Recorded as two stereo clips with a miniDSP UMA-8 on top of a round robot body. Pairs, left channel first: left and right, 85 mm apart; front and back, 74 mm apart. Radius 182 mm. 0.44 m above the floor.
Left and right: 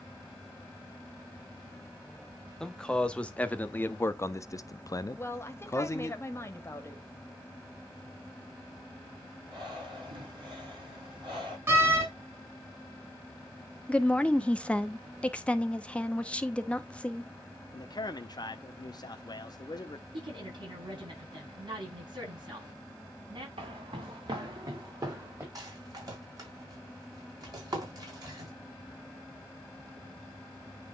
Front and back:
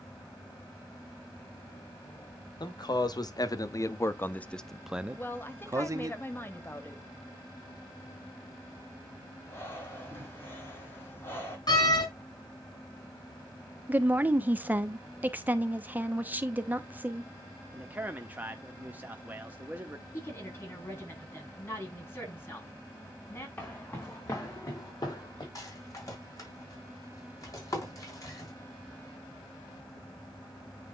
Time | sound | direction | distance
2.6 | a man speaking | 5° left | 1.6 m
5.2 | a woman speaking | 45° left | 1.6 m
9.4 | breathing | 60° right | 6 m
11.7 | a door slam | 30° right | 4 m
13.9 | a woman speaking | 150° left | 1.2 m
17.7 | a man speaking | 115° left | 1.2 m
20.1 | a woman speaking | 55° right | 6 m
23.6 | footsteps | 65° right | 3 m
25.6 | a rattle | 45° right | 3.5 m